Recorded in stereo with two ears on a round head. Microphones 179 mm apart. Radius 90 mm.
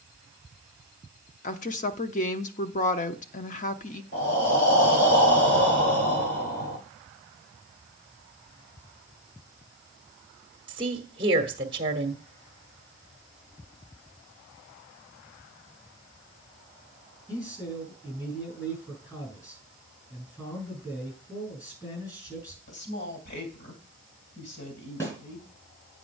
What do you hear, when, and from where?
1.4 s a woman speaking: 40° left (ahead or behind), 0.8 m
4.1 s breathing: 45° left (ahead or behind), 4.5 m
10.7 s a woman speaking: 25° right (ahead or behind), 1.1 m
17.3 s a man speaking: 15° left (ahead or behind), 6 m
22.7 s a woman speaking: 60° left (ahead or behind), 3 m
25.0 s a snare drum: 15° left (ahead or behind), 4 m